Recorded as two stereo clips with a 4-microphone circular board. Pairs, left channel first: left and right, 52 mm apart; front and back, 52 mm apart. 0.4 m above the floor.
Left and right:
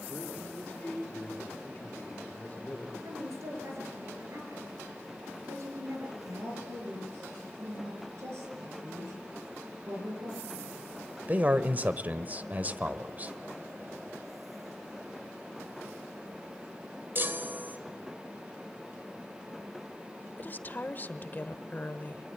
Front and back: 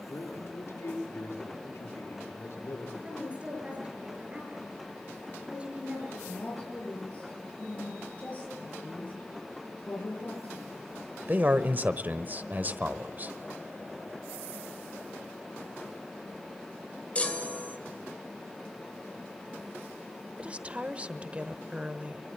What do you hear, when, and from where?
0.1 s a man speaking: 25° left, 7 m
3.0 s a woman speaking: 115° right, 8 m
6.2 s a woman speaking: 60° right, 8 m
11.3 s a man speaking: 140° right, 1.2 m
17.1 s a chime: 55° right, 1.9 m
20.4 s a woman speaking: 125° left, 1.2 m